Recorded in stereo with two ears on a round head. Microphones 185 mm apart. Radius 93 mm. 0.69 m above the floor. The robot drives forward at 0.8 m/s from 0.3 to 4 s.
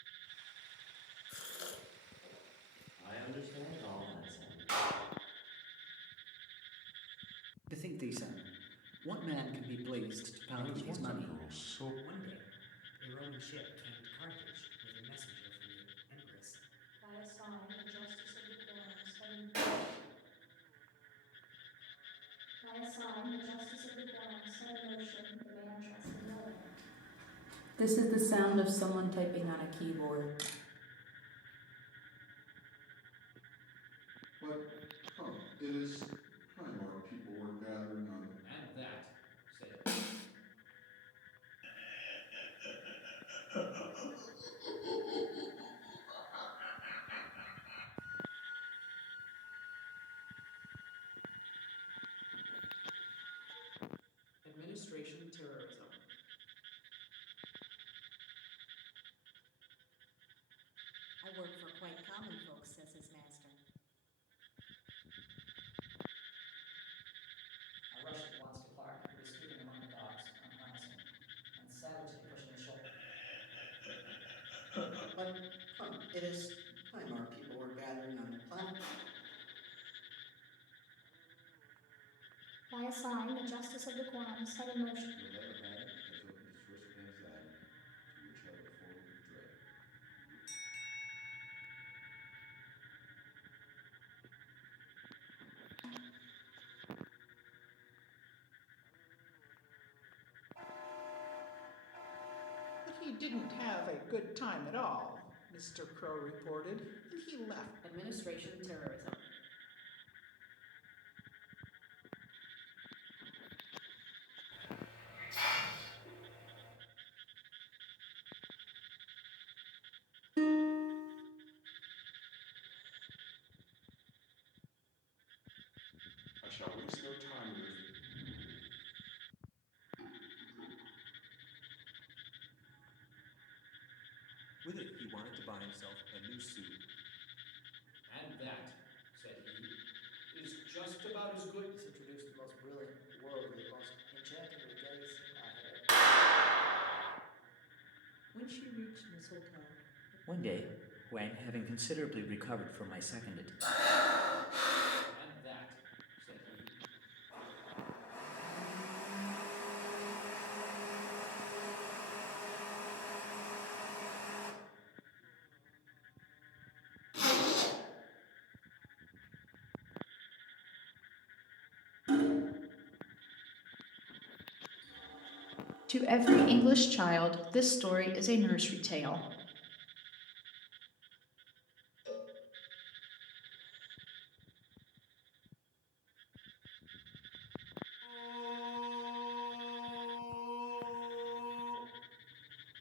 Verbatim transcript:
I understand all that, Sam. To think thee, Sam. What man can be pleased to pound his money? So one day, a Roman ship came to Carthage with a messenger from the Empress. By a sign, the justice of the quorums having By a sign, the justice of the quorums set in motion the man trusted no one. This is the sound of someone typing on a keyboard. But, oh, it is time our people were gathering on. And that, said it. Administration terrorism. I work for quite common folks, says his master. A Russian wants to Clark, who is speaking among the dogs, unpromising, and savagely pushing his shoulder. But, come, it is time our people were gathering on the planet. By a sign, the justice of the quorum set in motion. Your letter bag has opened its first anxiety, to which I look forward with dread. But he didn't have a good time at all, Mister Crow reported, and he left. Administration terrorism. I shall waste no time with With it, he wanted to buy himself a new suit. And that, said he, is just about as good. This introduced the most brilliant, worldly, most enchanting regalis I had. When she reached Miss Hotel. One day, when, having considerably recovered from my second attack. And that, said he. To every English child, this story is a nursery tale.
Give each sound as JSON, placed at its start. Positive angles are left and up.
{"t": 1.3, "sound": "a gasp", "side_deg": 75, "distance_m": 1.0}
{"t": 3.0, "sound": "a man speaking", "side_deg": 20, "distance_m": 3.0}
{"t": 4.7, "sound": "a clap", "side_deg": -45, "distance_m": 2.0}
{"t": 7.7, "sound": "a man speaking", "side_deg": -40, "distance_m": 0.7}
{"t": 10.6, "sound": "a man speaking", "side_deg": 0, "distance_m": 0.8}
{"t": 12.0, "sound": "a man speaking", "side_deg": 65, "distance_m": 1.3}
{"t": 17.0, "sound": "a woman speaking", "side_deg": -25, "distance_m": 2.0}
{"t": 19.5, "sound": "a gunshot", "side_deg": -30, "distance_m": 3.0}
{"t": 22.6, "sound": "a woman speaking", "side_deg": 45, "distance_m": 1.7}
{"t": 26.0, "sound": "typing on a keyboard", "side_deg": -60, "distance_m": 0.8}
{"t": 30.4, "sound": "a camera shutter", "side_deg": -25, "distance_m": 0.7}
{"t": 34.4, "sound": "a man speaking", "side_deg": 0, "distance_m": 3.0}
{"t": 38.4, "sound": "a man speaking", "side_deg": 55, "distance_m": 1.6}
{"t": 39.9, "sound": "a snare drum", "side_deg": 10, "distance_m": 0.5}
{"t": 41.6, "sound": "laughter", "side_deg": 35, "distance_m": 0.8}
{"t": 48.0, "sound": "a flute", "side_deg": 35, "distance_m": 2.0}
{"t": 54.4, "sound": "a woman speaking", "side_deg": 65, "distance_m": 1.6}
{"t": 61.2, "sound": "a woman speaking", "side_deg": -45, "distance_m": 0.7}
{"t": 67.9, "sound": "a man speaking", "side_deg": -10, "distance_m": 3.0}
{"t": 72.8, "sound": "laughter", "side_deg": 30, "distance_m": 0.7}
{"t": 75.2, "sound": "a man speaking", "side_deg": -50, "distance_m": 1.8}
{"t": 78.8, "sound": "crushing", "side_deg": 15, "distance_m": 2.5}
{"t": 82.7, "sound": "a woman speaking", "side_deg": -15, "distance_m": 1.1}
{"t": 85.1, "sound": "a man speaking", "side_deg": -40, "distance_m": 1.6}
{"t": 90.5, "sound": "a bell", "side_deg": 80, "distance_m": 1.9}
{"t": 95.8, "sound": "a snare drum", "side_deg": 0, "distance_m": 1.0}
{"t": 100.5, "sound": "a buzzer", "side_deg": -45, "distance_m": 2.0}
{"t": 102.9, "sound": "a woman speaking", "side_deg": 25, "distance_m": 0.6}
{"t": 107.8, "sound": "a woman speaking", "side_deg": -10, "distance_m": 1.1}
{"t": 114.5, "sound": "a hiss", "side_deg": 25, "distance_m": 1.6}
{"t": 120.4, "sound": "a guitar", "side_deg": -40, "distance_m": 1.0}
{"t": 126.4, "sound": "a man speaking", "side_deg": 30, "distance_m": 1.3}
{"t": 127.9, "sound": "a whoosh", "side_deg": 80, "distance_m": 1.9}
{"t": 130.0, "sound": "a rattle", "side_deg": 55, "distance_m": 2.0}
{"t": 134.6, "sound": "a man speaking", "side_deg": 15, "distance_m": 0.6}
{"t": 138.1, "sound": "a man speaking", "side_deg": 60, "distance_m": 3.0}
{"t": 141.7, "sound": "a man speaking", "side_deg": 25, "distance_m": 1.0}
{"t": 145.9, "sound": "a clap", "side_deg": -60, "distance_m": 1.2}
{"t": 148.3, "sound": "a woman speaking", "side_deg": 45, "distance_m": 0.8}
{"t": 150.3, "sound": "a man speaking", "side_deg": -10, "distance_m": 0.5}
{"t": 153.6, "sound": "breathing", "side_deg": 30, "distance_m": 2.0}
{"t": 155.1, "sound": "a man speaking", "side_deg": 15, "distance_m": 1.5}
{"t": 157.3, "sound": "a blender", "side_deg": 10, "distance_m": 0.9}
{"t": 167.1, "sound": "a zipper", "side_deg": 55, "distance_m": 1.7}
{"t": 172.1, "sound": "hammering", "side_deg": -65, "distance_m": 0.8}
{"t": 175.9, "sound": "a woman speaking", "side_deg": 5, "distance_m": 0.7}
{"t": 182.1, "sound": "a cowbell", "side_deg": 85, "distance_m": 1.4}
{"t": 188.0, "sound": "singing", "side_deg": 45, "distance_m": 0.7}